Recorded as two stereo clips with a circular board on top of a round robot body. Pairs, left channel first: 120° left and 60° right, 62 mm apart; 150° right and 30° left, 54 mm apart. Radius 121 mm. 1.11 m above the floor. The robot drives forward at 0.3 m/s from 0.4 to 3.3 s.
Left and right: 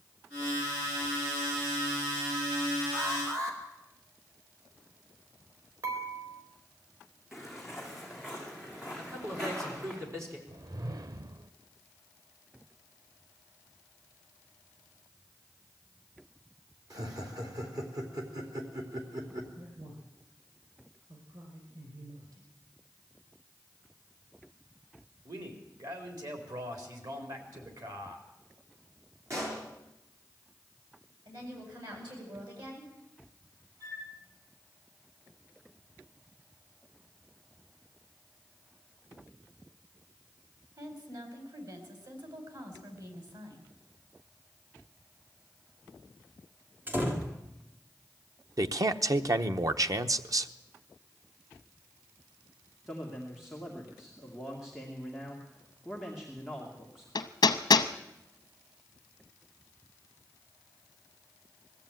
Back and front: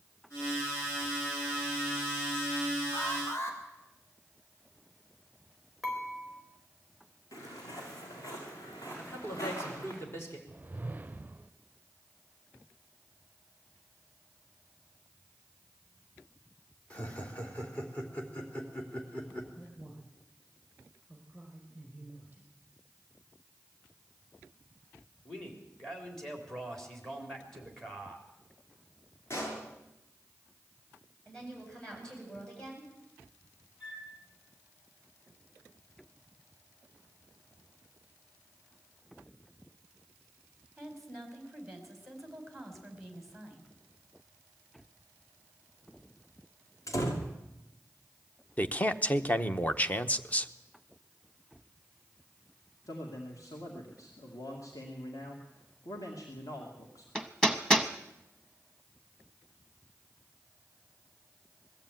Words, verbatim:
couple of eggs improved the biscuit. Winnie, go and tell Price he's gone back to the car. And then you will come out into the world again? Hence, nothing prevents a sensible cause from being assigned. They can't take any more chances. Some of them are celebrities of long-standing renown, who are mentioned in all books.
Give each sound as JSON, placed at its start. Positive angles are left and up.
{"t": 2.9, "sound": "an alarm", "azimuth_deg": -105, "distance_m": 4.0}
{"t": 5.8, "sound": "dishes clattering", "azimuth_deg": -65, "distance_m": 4.0}
{"t": 7.3, "sound": "footsteps", "azimuth_deg": -145, "distance_m": 5.5}
{"t": 9.0, "sound": "a man speaking", "azimuth_deg": -105, "distance_m": 5.0}
{"t": 10.5, "sound": "a whoosh", "azimuth_deg": -30, "distance_m": 0.5}
{"t": 16.9, "sound": "laughter", "azimuth_deg": -85, "distance_m": 3.5}
{"t": 19.6, "sound": "a man speaking", "azimuth_deg": -35, "distance_m": 5.0}
{"t": 25.2, "sound": "a man speaking", "azimuth_deg": -70, "distance_m": 4.0}
{"t": 29.3, "sound": "a pop", "azimuth_deg": -105, "distance_m": 7.0}
{"t": 31.2, "sound": "a woman speaking", "azimuth_deg": -70, "distance_m": 9.0}
{"t": 33.8, "sound": "a flute", "azimuth_deg": -50, "distance_m": 6.5}
{"t": 40.8, "sound": "a woman speaking", "azimuth_deg": -55, "distance_m": 4.0}
{"t": 46.9, "sound": "a door slam", "azimuth_deg": -120, "distance_m": 2.5}
{"t": 48.6, "sound": "a man speaking", "azimuth_deg": -85, "distance_m": 1.0}
{"t": 52.9, "sound": "a man speaking", "azimuth_deg": -145, "distance_m": 2.5}
{"t": 57.1, "sound": "hammering", "azimuth_deg": 130, "distance_m": 0.7}